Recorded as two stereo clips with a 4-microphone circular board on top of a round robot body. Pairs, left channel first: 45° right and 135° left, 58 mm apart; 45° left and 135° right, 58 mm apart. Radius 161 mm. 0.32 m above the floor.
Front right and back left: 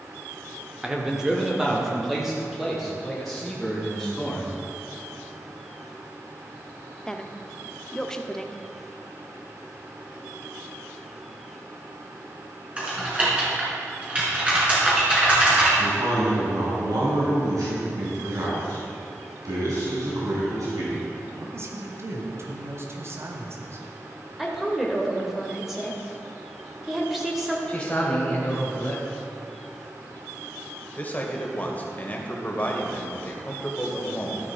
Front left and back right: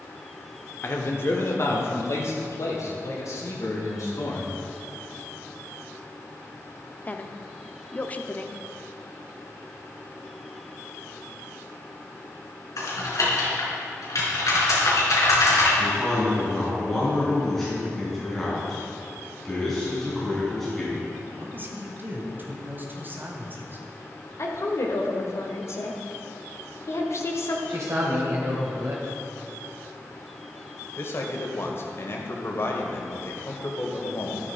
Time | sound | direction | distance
0.8 | a man speaking | 65° left | 1.8 m
7.1 | a woman speaking | 25° left | 1.2 m
12.8 | typing on a keyboard | 65° left | 4.5 m
15.8 | a man speaking | 130° left | 4.5 m
21.4 | a man speaking | 175° left | 2.5 m
24.4 | a woman speaking | 50° left | 2 m
27.7 | a man speaking | 115° right | 3 m
31.0 | a man speaking | 15° left | 2.5 m